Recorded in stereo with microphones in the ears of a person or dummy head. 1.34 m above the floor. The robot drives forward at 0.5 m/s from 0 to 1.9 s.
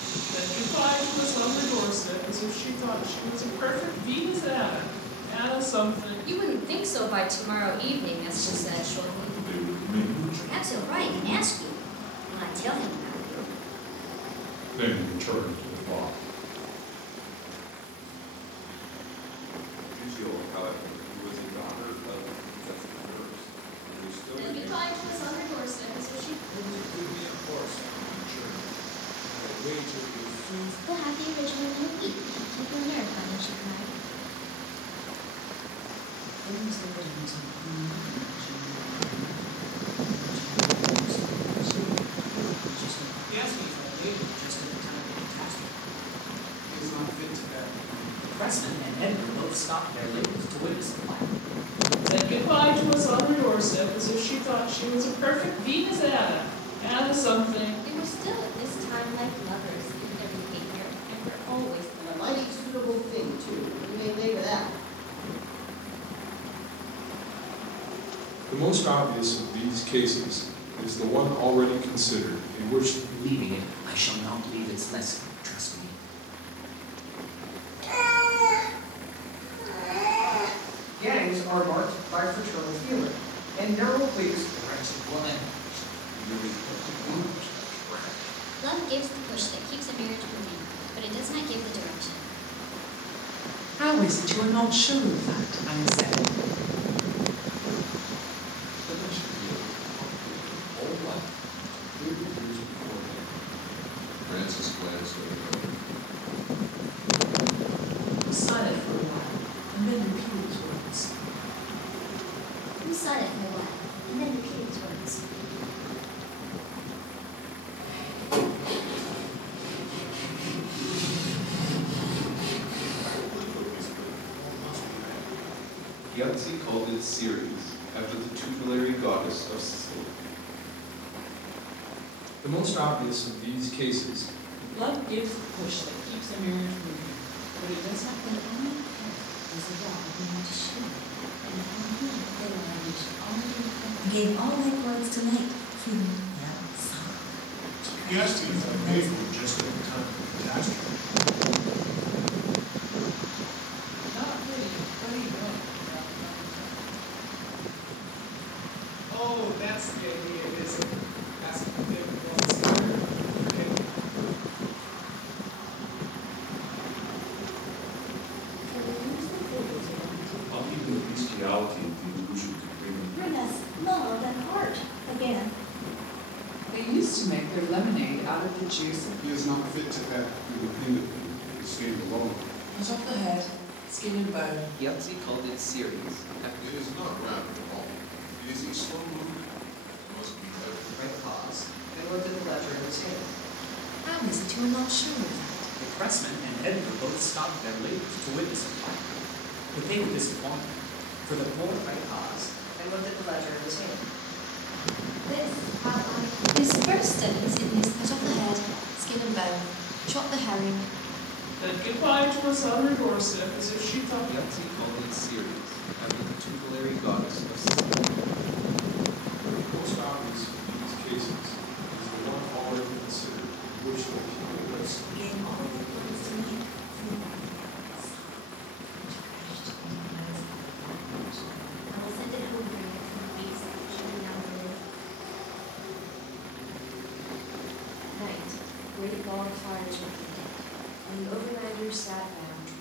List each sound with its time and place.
0.3 s a woman speaking: 45° left (ahead or behind), 1.1 m; by 6.2 s 85° left, 0.8 m
6.2 s a woman speaking: 70° right (ahead or behind), 0.7 m
8.3 s a man speaking: 30° left (ahead or behind), 1.4 m
10.4 s a woman speaking: 55° right (ahead or behind), 0.7 m
14.8 s a man speaking: 65° right (ahead or behind), 0.8 m
19.9 s a man speaking: 30° left (ahead or behind), 1.0 m
24.4 s a woman speaking: 70° right (ahead or behind), 1.2 m
26.5 s a man speaking: 70° left (ahead or behind), 1.0 m
30.9 s a woman speaking: 70° left (ahead or behind), 0.6 m
36.4 s a woman speaking: 25° right (ahead or behind), 0.8 m
43.3 s a man speaking: 70° right (ahead or behind), 0.8 m
46.7 s a man speaking: 15° left (ahead or behind), 1.0 m
48.2 s a man speaking: 25° right (ahead or behind), 0.7 m
52.0 s a woman speaking: 45° left (ahead or behind), 1.2 m
57.8 s a woman speaking: 50° right (ahead or behind), 0.8 m
62.0 s a man speaking: 25° right (ahead or behind), 1.5 m
68.5 s a man speaking: 35° right (ahead or behind), 0.6 m
73.1 s a man speaking: 15° right (ahead or behind), 0.5 m
77.8 s a cat meowing: 60° right (ahead or behind), 1.1 m
81.0 s a man speaking: 5° right (ahead or behind), 1.4 m
84.5 s a man speaking: 50° right (ahead or behind), 1.7 m
86.2 s a man speaking: 55° left (ahead or behind), 0.6 m
88.6 s a woman speaking: 35° right (ahead or behind), 0.5 m
93.8 s a woman speaking: centre (ahead or behind), 0.6 m
98.9 s a man speaking: centre (ahead or behind), 1.1 m
104.3 s a man speaking: 10° right (ahead or behind), 0.8 m
108.2 s a woman speaking: 35° right (ahead or behind), 1.4 m
112.8 s a woman speaking: 30° left (ahead or behind), 0.6 m
117.8 s cutlery clinking: 20° left (ahead or behind), 1.5 m
123.3 s a man speaking: 55° left (ahead or behind), 0.8 m
126.1 s a man speaking: 45° right (ahead or behind), 1.4 m
132.4 s a man speaking: centre (ahead or behind), 1.7 m
134.7 s a woman speaking: 60° right (ahead or behind), 1.3 m
138.2 s a woman speaking: 30° right (ahead or behind), 1.0 m
144.0 s a woman speaking: 80° left, 1.1 m
148.1 s a man speaking: 70° right (ahead or behind), 1.0 m
154.1 s a woman speaking: 20° right (ahead or behind), 1.5 m
159.1 s a woman speaking: 45° left (ahead or behind), 0.8 m
162.7 s a thud: 30° right (ahead or behind), 1.3 m
168.7 s a woman speaking: 65° left (ahead or behind), 1.0 m
170.5 s a man speaking: 55° right (ahead or behind), 0.9 m
173.2 s a woman speaking: 40° left (ahead or behind), 0.5 m
176.7 s a woman speaking: 20° left (ahead or behind), 1.1 m
179.2 s a man speaking: 30° right (ahead or behind), 1.6 m
182.8 s a woman speaking: 10° right (ahead or behind), 1.1 m
184.8 s a man speaking: 75° right (ahead or behind), 0.5 m
186.6 s a man speaking: 20° left (ahead or behind), 0.9 m
191.0 s a man speaking: 45° left (ahead or behind), 0.9 m
194.1 s a woman speaking: 65° left (ahead or behind), 0.6 m
195.8 s a man speaking: 15° right (ahead or behind), 0.5 m
201.8 s a man speaking: 10° right (ahead or behind), 1.1 m
205.2 s a woman speaking: 20° right (ahead or behind), 0.9 m
206.6 s a woman speaking: 40° right (ahead or behind), 0.6 m
208.0 s a woman speaking: 5° right (ahead or behind), 0.5 m
211.6 s a woman speaking: 60° left (ahead or behind), 1.0 m
214.3 s a man speaking: 80° left, 0.6 m
219.6 s a man speaking: 45° right (ahead or behind), 1.0 m
225.1 s a woman speaking: 25° left (ahead or behind), 1.2 m
231.9 s a woman speaking: 75° left (ahead or behind), 1.1 m
238.0 s a woman speaking: 10° left (ahead or behind), 0.7 m